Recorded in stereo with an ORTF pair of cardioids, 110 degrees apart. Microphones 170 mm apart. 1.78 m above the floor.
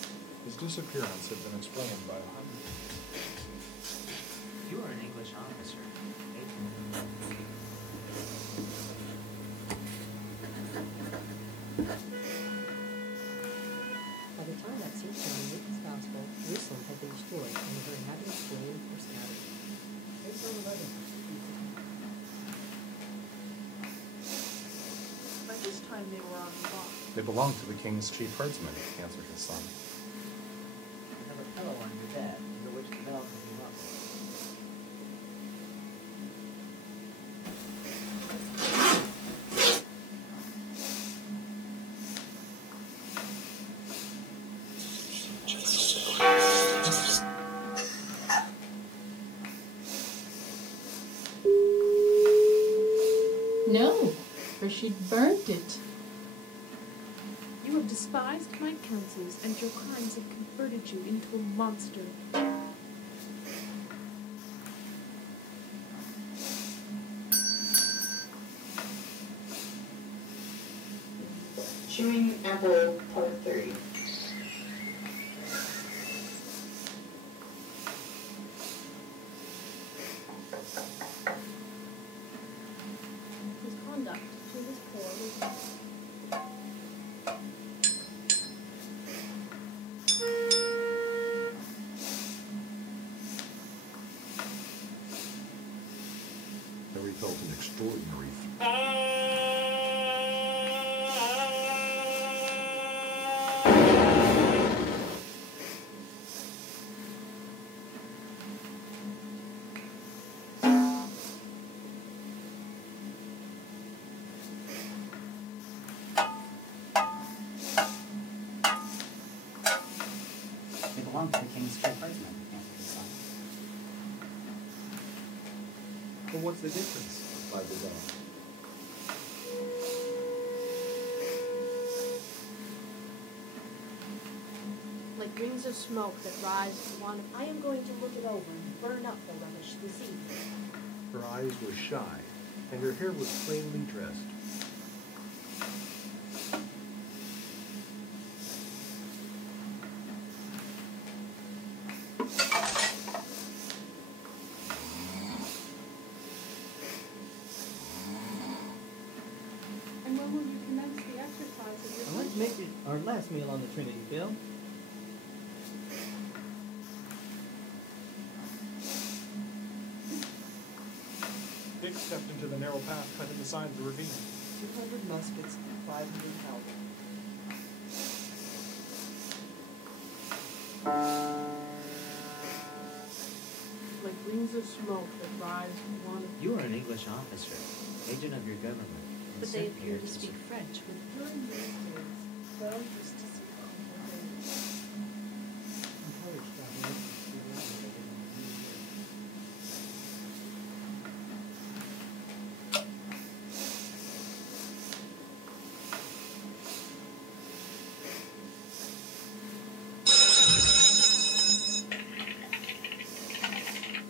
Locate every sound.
0.5 s a man speaking: 45° left, 0.5 m; by 2.6 s 50° right, 1.4 m
2.7 s a snare drum: straight ahead, 1.2 m
4.7 s a man speaking: 5° right, 1.7 m
6.6 s writing: 65° right, 0.6 m
12.1 s a flute: 50° right, 0.5 m
14.4 s a man speaking: 35° right, 0.5 m
20.2 s a man speaking: 60° right, 0.7 m
25.5 s a woman speaking: 5° right, 1.2 m
27.1 s a man speaking: 20° right, 0.7 m
31.2 s a man speaking: 35° right, 1.4 m
37.5 s a zipper: 45° right, 1.1 m
44.8 s whispering: 35° right, 0.6 m
46.2 s a bell: straight ahead, 0.5 m
47.8 s breathing: 20° left, 1.1 m
51.5 s an alarm: 45° right, 1.4 m
53.7 s a woman speaking: 25° right, 1.0 m
57.6 s a woman speaking: 60° left, 0.6 m
62.3 s a snare drum: 30° right, 1.4 m
67.3 s a doorbell: 10° right, 0.8 m
71.2 s chewing: 40° left, 0.7 m
73.9 s a bird: 25° left, 1.2 m
80.3 s knocking: 70° right, 1.5 m
83.6 s a woman speaking: 20° left, 0.8 m
85.4 s tapping: 20° right, 1.5 m
87.8 s tapping: 60° right, 0.7 m
90.2 s a flute: 30° right, 0.7 m
96.9 s a man speaking: 55° right, 0.5 m
98.6 s singing: straight ahead, 1.2 m
103.7 s an explosion: 65° left, 0.6 m
110.6 s a snare drum: 20° left, 1.3 m
116.2 s tapping: straight ahead, 1.2 m
121.0 s a man speaking: 20° right, 1.6 m
126.3 s a man speaking: 45° right, 0.9 m
129.4 s a flute: 55° left, 0.5 m
135.2 s a woman speaking: 25° right, 0.6 m
137.3 s a woman speaking: 35° left, 1.1 m
141.1 s a man speaking: 10° left, 0.6 m
146.5 s tapping: 55° right, 1.5 m
152.2 s crumpling: straight ahead, 0.6 m
154.6 s snoring: 40° right, 0.9 m
160.0 s a woman speaking: 25° right, 0.5 m
162.1 s a man speaking: 20° right, 0.6 m
170.1 s a giggle: 25° right, 0.5 m
171.8 s a man speaking: 15° left, 0.8 m
174.6 s a woman speaking: 40° right, 1.0 m
180.8 s a piano: 15° right, 1.2 m
184.0 s a woman speaking: 15° left, 0.7 m
186.4 s a man speaking: 50° left, 0.5 m
189.4 s a woman speaking: 55° right, 0.7 m
191.1 s a woman speaking: 25° right, 1.5 m
196.0 s a man speaking: 55° right, 0.5 m
202.7 s dripping: 30° left, 0.6 m
210.1 s a bell: 30° right, 0.6 m
211.9 s typing on a keyboard: 55° left, 0.7 m